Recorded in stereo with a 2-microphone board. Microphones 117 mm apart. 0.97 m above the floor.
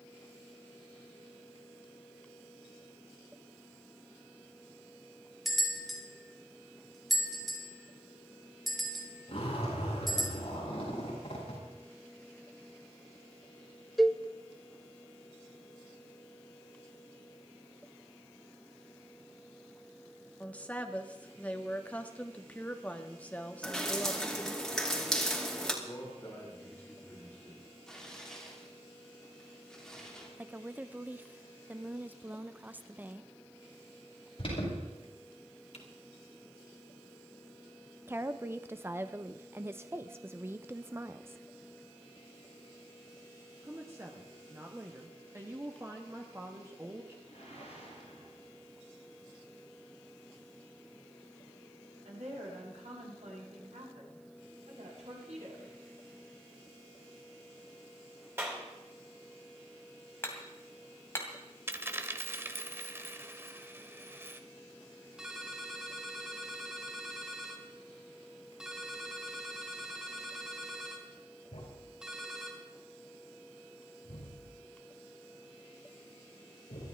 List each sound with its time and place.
5.5 s a bell: centre (ahead or behind), 3 m
9.3 s a zipper: 55° left (ahead or behind), 6.5 m
14.0 s a cowbell: centre (ahead or behind), 0.7 m
20.4 s a woman speaking: 10° left (ahead or behind), 1.5 m
23.6 s dripping: 5° left (ahead or behind), 2.5 m
25.8 s a man speaking: 15° left (ahead or behind), 7.5 m
27.9 s tearing paper: 5° left (ahead or behind), 3 m
30.4 s a woman speaking: 15° right (ahead or behind), 0.6 m
34.4 s an alarm: 50° left (ahead or behind), 6.5 m
35.7 s typing on a keyboard: 70° left (ahead or behind), 2.5 m
38.1 s a woman speaking: 20° right (ahead or behind), 0.6 m
43.6 s a woman speaking: 25° right (ahead or behind), 1.3 m
47.3 s a whoosh: 65° left (ahead or behind), 9 m
52.0 s a woman speaking: 85° right, 9 m
58.4 s a clap: 20° right (ahead or behind), 3.5 m
60.2 s hammering: 20° left (ahead or behind), 2.5 m
61.7 s a dropped coin: 20° right (ahead or behind), 0.9 m
65.2 s a ringtone: 10° right (ahead or behind), 3.5 m
71.5 s a thud: 85° left, 4.5 m